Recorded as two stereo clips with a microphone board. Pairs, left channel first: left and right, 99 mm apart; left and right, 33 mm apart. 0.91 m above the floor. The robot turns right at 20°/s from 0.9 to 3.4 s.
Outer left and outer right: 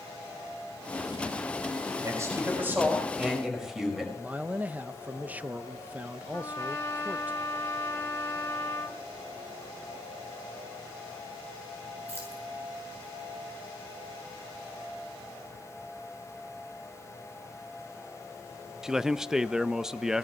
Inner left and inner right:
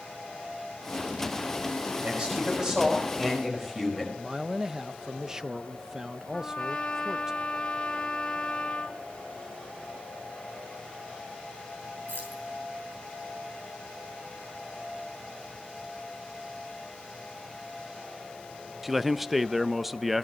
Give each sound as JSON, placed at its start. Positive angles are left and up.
{"t": 2.0, "sound": "a man speaking", "side_deg": -30, "distance_m": 5.5}
{"t": 4.2, "sound": "a man speaking", "side_deg": -15, "distance_m": 0.7}
{"t": 6.3, "sound": "a trumpet", "side_deg": 25, "distance_m": 1.8}
{"t": 12.1, "sound": "keys jangling", "side_deg": -85, "distance_m": 7.0}
{"t": 18.8, "sound": "a man speaking", "side_deg": -5, "distance_m": 0.5}